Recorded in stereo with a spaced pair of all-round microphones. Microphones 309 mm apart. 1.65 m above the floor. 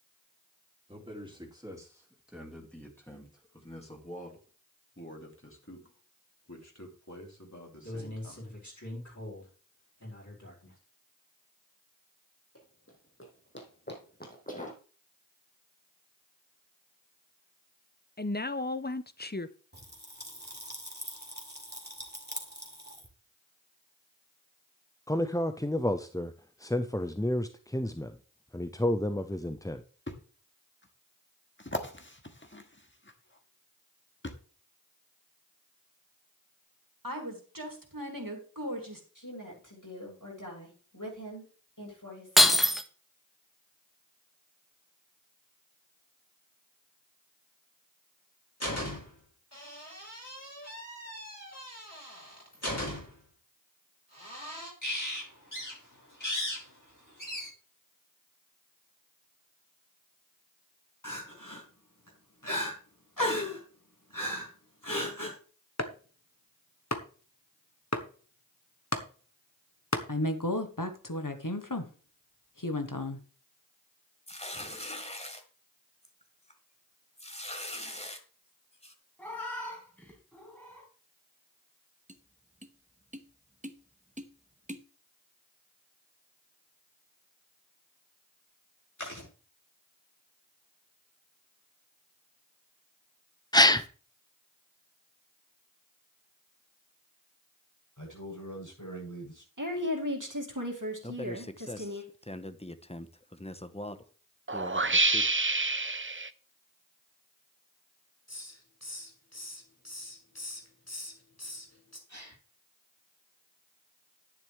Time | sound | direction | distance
0.9 | a man speaking | 20° right (ahead or behind) | 2.5 m
7.8 | a man speaking | 60° left (ahead or behind) | 5 m
12.6 | running footsteps | 45° left (ahead or behind) | 3.5 m
18.2 | a woman speaking | 30° left (ahead or behind) | 0.6 m
19.7 | a pop | 30° right (ahead or behind) | 2 m
25.1 | a man speaking | 10° left (ahead or behind) | 0.5 m
30.1 | a thud | 35° left (ahead or behind) | 1.3 m
37.0 | a woman speaking | 85° right | 2.5 m
39.1 | a woman speaking | 70° left (ahead or behind) | 8.5 m
42.4 | breaking glass | centre (ahead or behind) | 1.1 m
48.6 | a door slam | 50° left (ahead or behind) | 4.5 m
54.8 | a bird | 65° left (ahead or behind) | 6 m
61.0 | crying | 75° left (ahead or behind) | 5 m
65.8 | chopping | 55° left (ahead or behind) | 1.1 m
70.1 | a woman speaking | 70° left (ahead or behind) | 1.2 m
74.3 | tearing paper | 20° left (ahead or behind) | 1.5 m
79.2 | a cat meowing | 5° left (ahead or behind) | 4.5 m
82.1 | tapping | 25° right (ahead or behind) | 0.9 m
89.0 | chewing | 60° left (ahead or behind) | 8.5 m
93.5 | a gasp | 10° left (ahead or behind) | 0.7 m
98.0 | a man speaking | 70° left (ahead or behind) | 8 m
99.6 | a woman speaking | 65° right (ahead or behind) | 2.5 m
101.0 | a man speaking | 20° left (ahead or behind) | 0.9 m
104.5 | a whoosh | 40° right (ahead or behind) | 0.6 m
108.3 | a hiss | 50° left (ahead or behind) | 2.0 m
112.1 | a gasp | 55° left (ahead or behind) | 8.5 m